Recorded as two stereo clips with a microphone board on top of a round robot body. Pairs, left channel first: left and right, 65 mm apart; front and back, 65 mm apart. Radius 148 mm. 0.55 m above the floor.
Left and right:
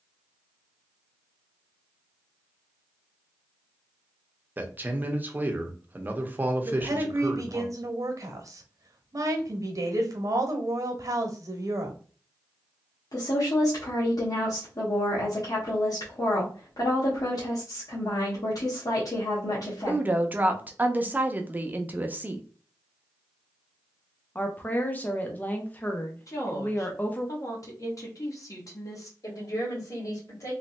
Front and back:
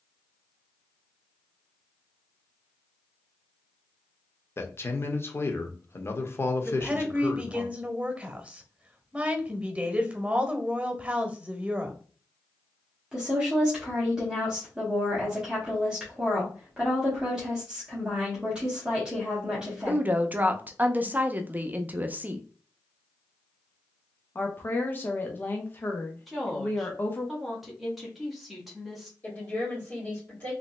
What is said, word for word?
At ten minutes later, another fall of The fishes pedigree occurred at begins in once. a workhouse. Mine can be dated from all the royal palaces of Europe. The Socialist Party denounced the war as a capitalist quarrel, but all the protests combined were too slight to have much effect. Udo dropped undecidedly into a seat. Our prayers are at length heard, and we George, are over. I want to introduce you to Miss. If the Germans see these particulars.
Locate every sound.
4.6 s a man speaking: 35° right, 1.0 m
6.7 s a woman speaking: 110° right, 1.1 m
13.1 s a woman speaking: 100° left, 1.5 m
19.9 s a woman speaking: 135° right, 0.8 m
24.4 s a woman speaking: 40° left, 0.9 m
26.3 s a woman speaking: 90° left, 1.7 m
29.2 s a woman speaking: 65° left, 2 m